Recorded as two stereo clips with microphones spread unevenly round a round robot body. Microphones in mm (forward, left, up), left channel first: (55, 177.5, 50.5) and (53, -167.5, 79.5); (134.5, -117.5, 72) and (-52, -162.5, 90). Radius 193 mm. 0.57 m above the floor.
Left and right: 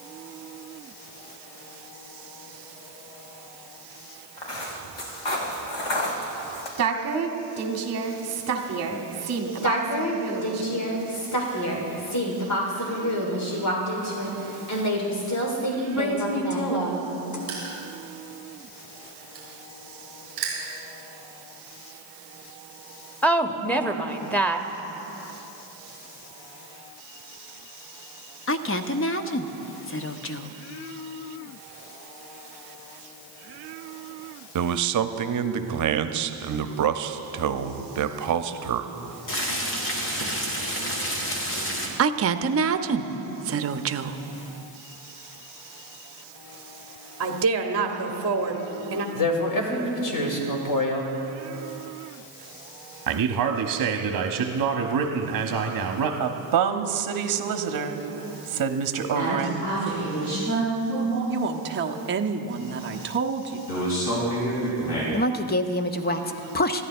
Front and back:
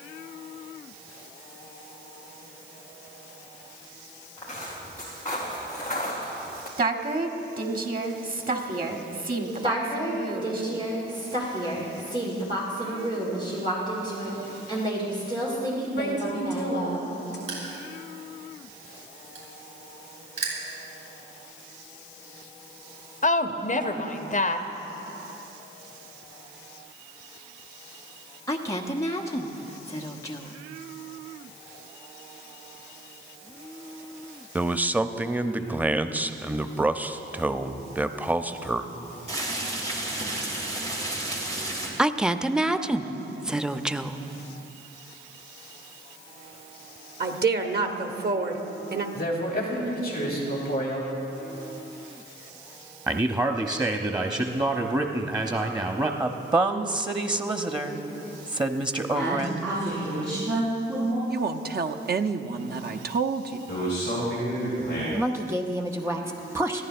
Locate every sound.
4.4 s footsteps: 100° left, 5 m; by 6.7 s 85° left, 2.5 m
6.8 s a woman speaking: 130° right, 2 m
9.6 s a woman speaking: 125° left, 2.5 m
16.0 s a woman speaking: 55° left, 4 m
17.5 s crushing: 160° right, 6 m
23.2 s a woman speaking: 10° left, 1.1 m
28.5 s a woman speaking: 75° left, 1.0 m
34.5 s a man speaking: 80° right, 0.9 m
39.3 s boiling: 135° left, 2 m
42.0 s a woman speaking: 75° right, 0.8 m
47.2 s a woman speaking: 140° right, 1.7 m
49.1 s a man speaking: 70° left, 3 m
53.1 s a man speaking: 95° right, 1.1 m
56.2 s a woman speaking: 100° right, 1.0 m
59.1 s a woman speaking: 150° left, 6.5 m
61.3 s a woman speaking: 145° right, 0.9 m
63.7 s a man speaking: 70° left, 5.5 m
65.1 s a woman speaking: 120° left, 0.7 m